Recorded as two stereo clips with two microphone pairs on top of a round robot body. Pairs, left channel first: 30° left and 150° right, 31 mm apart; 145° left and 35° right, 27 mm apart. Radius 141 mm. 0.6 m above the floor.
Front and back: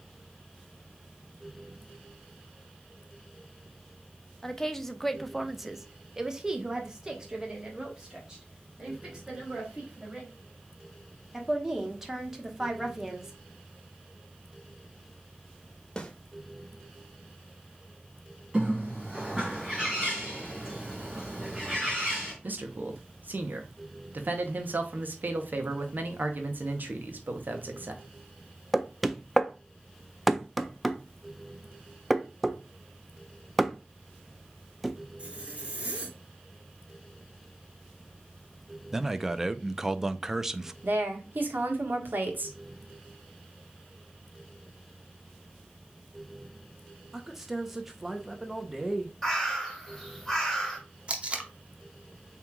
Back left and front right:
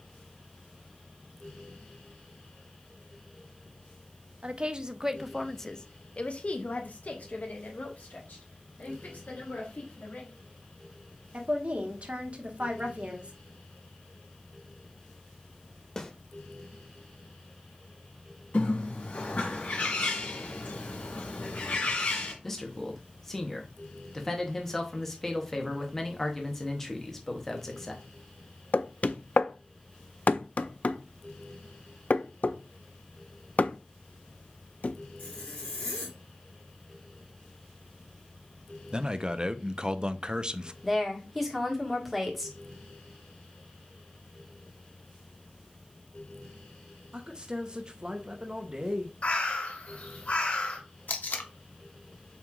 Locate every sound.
4.4 s a woman speaking: 25° right, 1.0 m; by 10.3 s 140° left, 3 m
11.3 s a woman speaking: 65° right, 1.4 m
16.0 s a snare drum: 80° left, 1.4 m
18.5 s a bird: 145° left, 2 m
22.4 s a man speaking: 140° right, 0.9 m
28.7 s knocking: 115° left, 0.6 m
35.2 s a zipper: 155° left, 3 m
38.9 s a man speaking: 60° right, 0.6 m
40.8 s a woman speaking: 125° right, 1.5 m
47.1 s a man speaking: 55° right, 0.9 m
49.2 s a bird: 115° left, 2.5 m
51.1 s tape being pulled: 150° left, 0.8 m